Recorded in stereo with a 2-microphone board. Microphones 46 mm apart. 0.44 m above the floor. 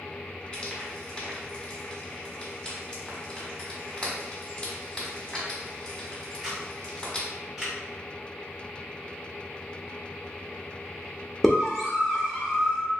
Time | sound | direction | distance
0.5 | frying | 20° left (ahead or behind) | 1.5 m
6.4 | a camera shutter | 5° right (ahead or behind) | 1.5 m
11.4 | a scream | 10° left (ahead or behind) | 0.9 m